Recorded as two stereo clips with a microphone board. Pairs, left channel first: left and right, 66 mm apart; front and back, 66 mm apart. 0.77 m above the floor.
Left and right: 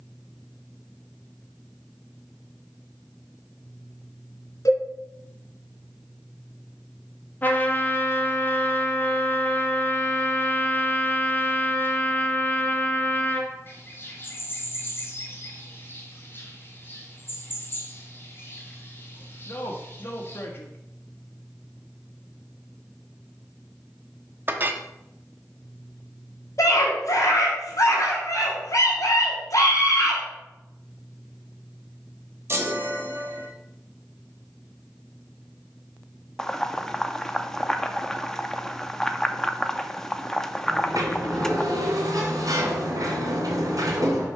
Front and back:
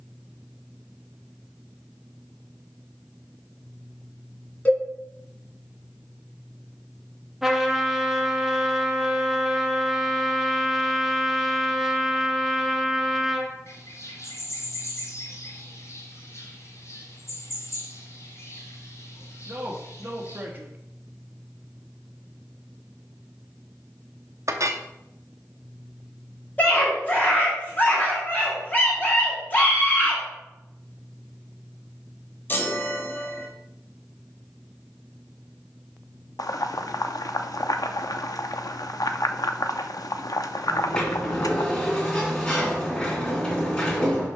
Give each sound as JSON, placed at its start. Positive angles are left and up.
{"t": 4.7, "sound": "a cowbell", "azimuth_deg": 65, "distance_m": 1.7}
{"t": 7.4, "sound": "a trumpet", "azimuth_deg": 105, "distance_m": 1.0}
{"t": 13.7, "sound": "a bird", "azimuth_deg": 35, "distance_m": 1.9}
{"t": 19.5, "sound": "a man speaking", "azimuth_deg": 135, "distance_m": 1.0}
{"t": 24.5, "sound": "a clink", "azimuth_deg": -145, "distance_m": 0.7}
{"t": 26.6, "sound": "a scream", "azimuth_deg": 65, "distance_m": 2.5}
{"t": 32.5, "sound": "a chime", "azimuth_deg": -50, "distance_m": 1.4}
{"t": 36.4, "sound": "boiling", "azimuth_deg": 10, "distance_m": 0.5}
{"t": 40.7, "sound": "a sliding door", "azimuth_deg": -75, "distance_m": 3.0}